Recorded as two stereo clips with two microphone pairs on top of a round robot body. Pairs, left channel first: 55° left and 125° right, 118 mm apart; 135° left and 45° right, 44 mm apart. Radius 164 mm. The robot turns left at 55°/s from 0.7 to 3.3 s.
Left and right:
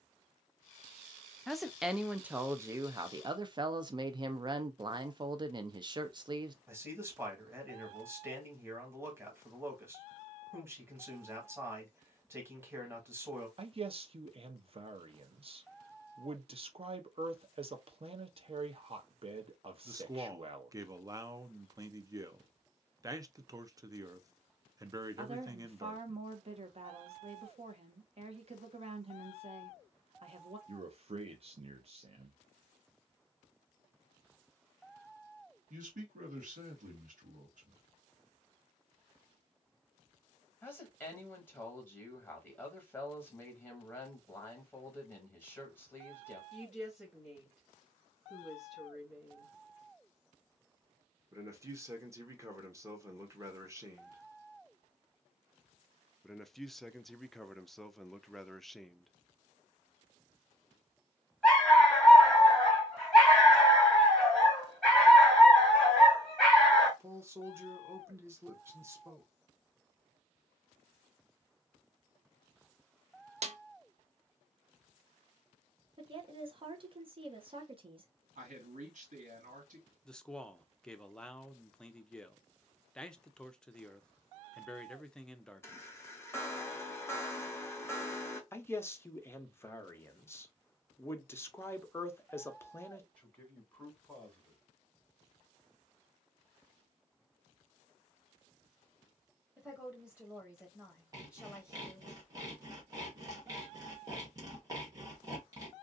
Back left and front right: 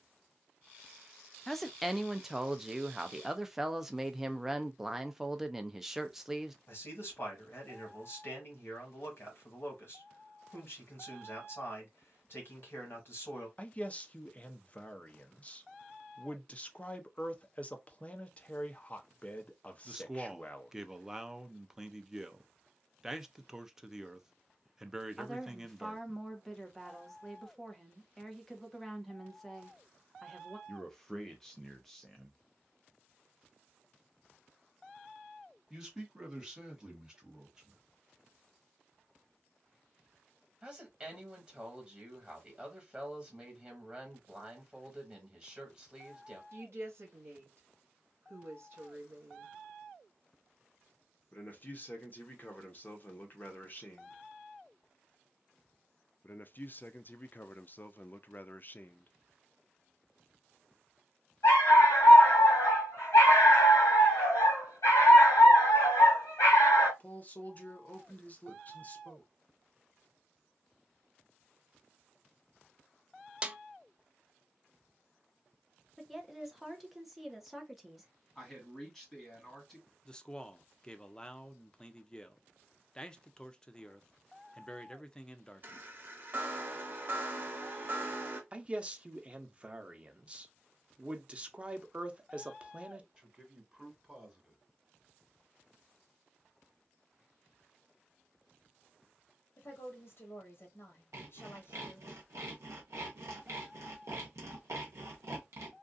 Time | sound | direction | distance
1.5 | a woman speaking | 25° left | 0.6 m
6.7 | a man speaking | 155° left | 1.5 m
13.6 | a man speaking | 160° right | 0.7 m
19.9 | a man speaking | 55° right | 0.6 m
25.2 | a woman speaking | 125° right | 0.9 m
30.7 | a man speaking | 130° right | 0.7 m
35.7 | a man speaking | 115° right | 1.5 m
40.6 | a woman speaking | 10° left | 1.4 m
46.5 | a woman speaking | 45° right | 1.2 m
51.3 | a man speaking | 165° left | 1.1 m
56.2 | a man speaking | 100° left | 0.5 m
61.4 | a dog barking | 145° left | 0.8 m
67.0 | a man speaking | 155° left | 0.9 m
73.4 | a snare drum | 90° right | 0.6 m
76.0 | a woman speaking | 100° right | 0.8 m
78.3 | a man speaking | 135° right | 1.8 m
80.0 | a man speaking | 50° left | 0.6 m
85.6 | a chime | 5° right | 0.9 m
88.5 | a man speaking | 5° left | 0.8 m
93.2 | a man speaking | straight ahead | 1.5 m
99.6 | a woman speaking | 140° left | 1.2 m
101.1 | sawing | 65° right | 0.6 m